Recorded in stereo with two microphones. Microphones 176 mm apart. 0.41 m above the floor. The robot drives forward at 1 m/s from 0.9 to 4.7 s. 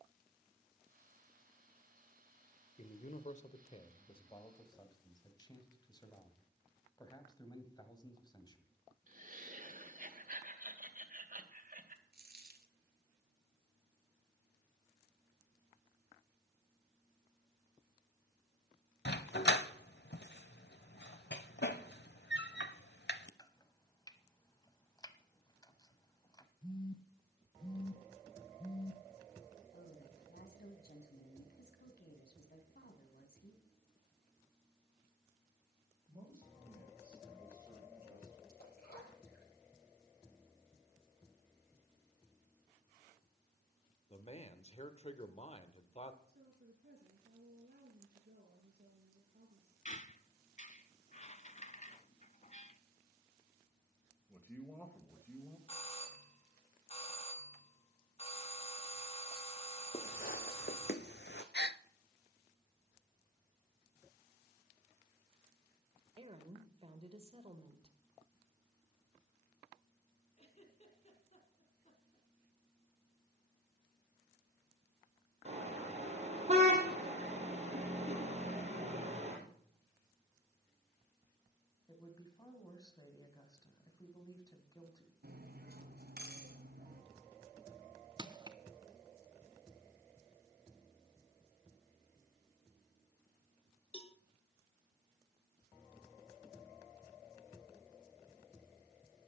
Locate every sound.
2.8 s a man speaking: 40° left (ahead or behind), 1.2 m; by 8.7 s 25° left (ahead or behind), 2.0 m
9.1 s laughter: 50° right (ahead or behind), 1.9 m
12.1 s a dropped coin: 60° right (ahead or behind), 0.8 m
19.1 s a dog barking: 80° left, 0.8 m
23.4 s chopping: 20° left (ahead or behind), 1.1 m
26.6 s a phone buzzing: 25° left (ahead or behind), 1.5 m
29.7 s a woman speaking: 65° left (ahead or behind), 3 m
36.1 s a man speaking: 15° right (ahead or behind), 9.5 m
38.5 s a splash: 55° left (ahead or behind), 7.5 m
44.1 s a man speaking: 35° left (ahead or behind), 1.2 m
46.3 s a woman speaking: 60° right (ahead or behind), 6 m
49.9 s a squeak: 45° left (ahead or behind), 0.7 m
54.3 s a man speaking: 10° left (ahead or behind), 1.7 m
55.7 s a doorbell: 35° left (ahead or behind), 1.6 m
59.9 s footsteps: 40° left (ahead or behind), 0.9 m; by 61.4 s 75° left (ahead or behind), 1.5 m
61.5 s a gasp: 70° left (ahead or behind), 0.5 m
66.2 s a woman speaking: 35° right (ahead or behind), 1.7 m
70.4 s a giggle: 40° left (ahead or behind), 2.5 m
75.5 s a car horn: 40° right (ahead or behind), 7 m
81.9 s a woman speaking: 20° left (ahead or behind), 3 m
85.2 s cutlery clinking: 65° right (ahead or behind), 2.0 m
88.2 s crushing: 25° right (ahead or behind), 0.9 m
93.9 s a cowbell: 35° left (ahead or behind), 1.2 m